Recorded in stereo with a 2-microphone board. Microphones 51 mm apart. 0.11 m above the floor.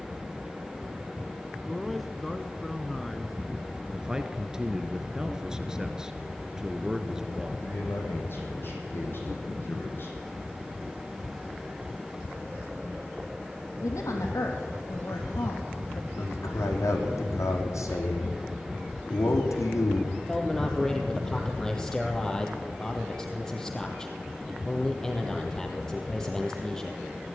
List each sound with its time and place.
1.6 s a man speaking: centre (ahead or behind), 1.1 m
3.9 s a man speaking: 15° right (ahead or behind), 1.6 m
7.6 s a man speaking: 45° left (ahead or behind), 6 m
13.8 s a woman speaking: 75° left (ahead or behind), 4.5 m
16.2 s a man speaking: 75° left (ahead or behind), 5 m
20.3 s a man speaking: 10° left (ahead or behind), 3.5 m